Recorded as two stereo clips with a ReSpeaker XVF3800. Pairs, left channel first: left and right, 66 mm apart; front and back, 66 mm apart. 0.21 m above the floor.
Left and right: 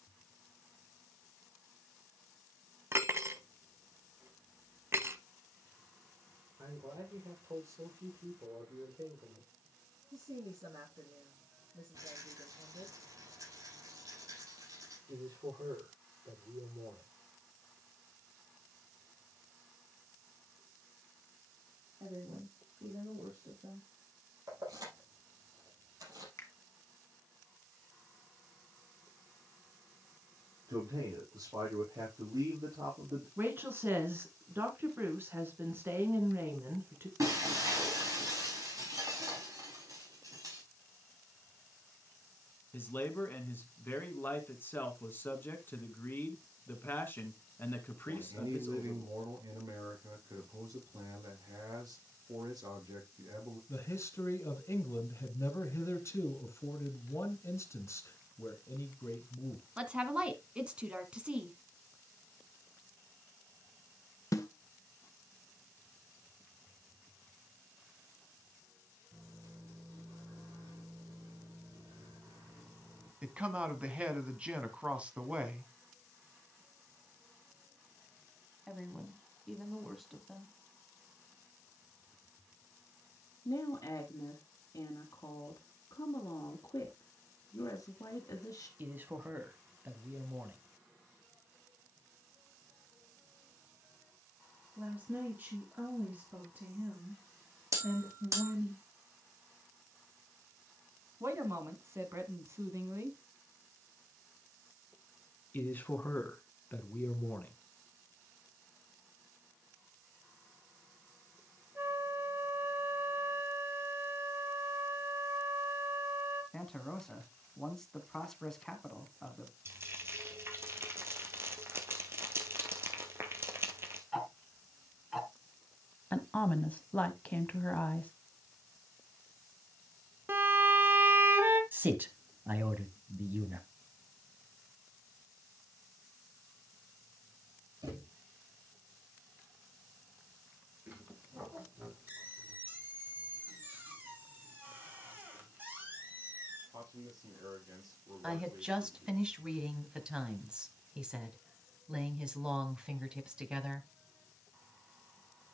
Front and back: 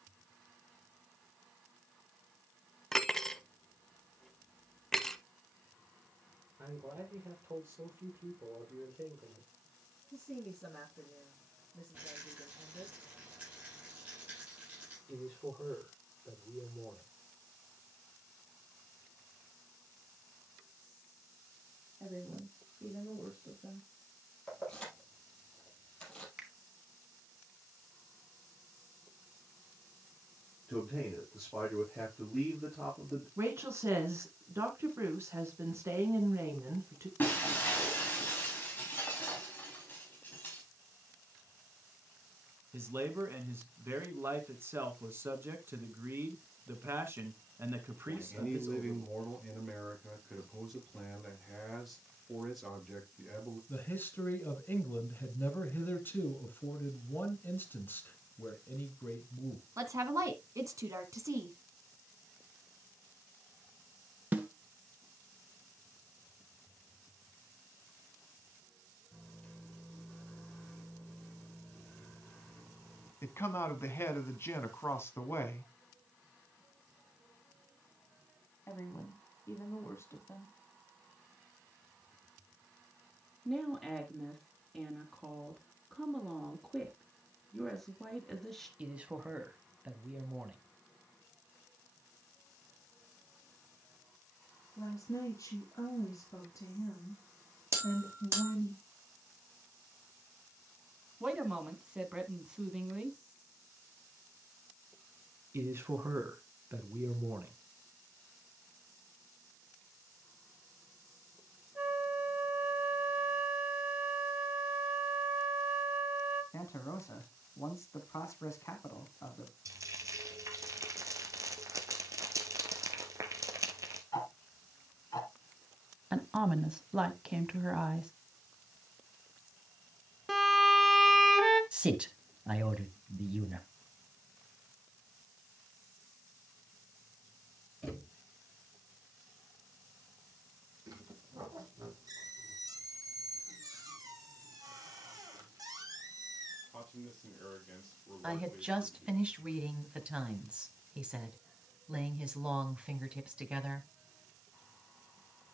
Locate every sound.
2.9 s cutlery clinking: 80° right, 0.8 m
6.6 s a man speaking: 125° right, 5 m
10.1 s a woman speaking: 80° right, 8 m
11.9 s a rattle: 110° right, 6.5 m
15.1 s a man speaking: 95° right, 8 m
22.0 s a woman speaking: 105° right, 3.5 m
24.5 s keys jangling: 75° right, 4.5 m
26.4 s a finger snap: 110° left, 1.7 m
30.7 s a man speaking: 95° right, 6 m
33.4 s a woman speaking: 135° right, 2.5 m
37.2 s breaking glass: 65° right, 5 m
42.7 s a man speaking: 140° left, 1.8 m
48.1 s a man speaking: 90° right, 4.5 m
53.7 s a man speaking: 55° left, 2 m
59.8 s a woman speaking: 160° right, 1.7 m
64.3 s a snare drum: 120° left, 1.0 m
69.1 s a microwave: 75° right, 6 m
73.2 s a man speaking: 30° right, 1.6 m
78.7 s a woman speaking: 5° right, 1.8 m
83.5 s a woman speaking: 90° left, 1.6 m
88.8 s a man speaking: 120° right, 1.3 m
94.8 s a woman speaking: 35° right, 3 m
97.7 s a bell: 130° right, 3.5 m
101.2 s a man speaking: 110° right, 1.7 m
105.5 s a man speaking: 145° left, 1.6 m
111.8 s a flute: 125° right, 1.6 m
116.5 s a man speaking: 10° left, 1.6 m
119.7 s frying: 140° right, 1.3 m
124.1 s ticking: 5° right, 1.8 m
126.1 s a woman speaking: 120° left, 1.1 m
130.3 s a violin: 90° right, 0.7 m
131.7 s a man speaking: 115° right, 1.2 m
137.8 s a thud: 90° right, 8 m
140.9 s a squeak: 150° right, 2 m
146.7 s a man speaking: 90° right, 6 m
148.2 s a woman speaking: 135° right, 1.4 m